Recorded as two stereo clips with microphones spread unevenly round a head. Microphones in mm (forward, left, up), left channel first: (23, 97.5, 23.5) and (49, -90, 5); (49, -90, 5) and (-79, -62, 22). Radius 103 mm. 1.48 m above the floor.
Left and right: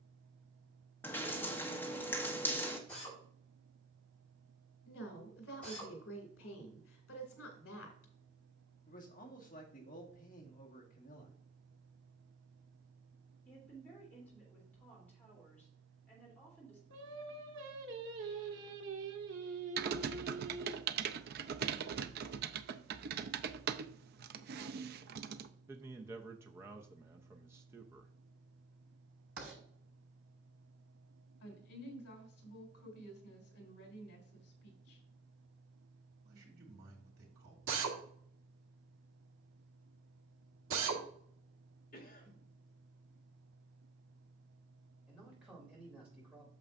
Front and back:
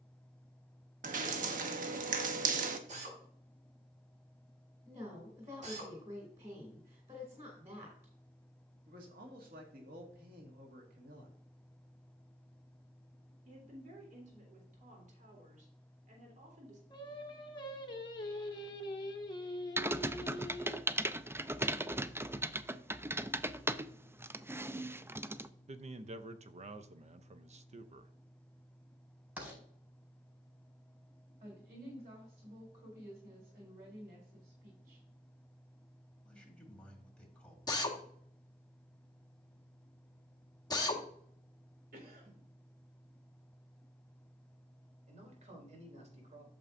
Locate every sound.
1.0 s dripping: straight behind, 0.9 m
2.9 s a drill: straight behind, 4 m
4.9 s a woman speaking: 105° left, 2.5 m
8.9 s a man speaking: 150° left, 1.8 m
13.4 s a woman speaking: straight behind, 3 m
16.9 s singing: 65° right, 1.7 m
19.8 s typing on a keyboard: 120° right, 0.5 m
25.7 s a man speaking: 160° right, 0.6 m
29.4 s writing: 115° right, 5 m
31.4 s a woman speaking: 120° left, 3.5 m
36.2 s a man speaking: 95° right, 3.5 m
37.7 s a drill: 75° right, 1.6 m
41.9 s a cough: 150° left, 2 m
45.1 s a man speaking: 165° right, 3 m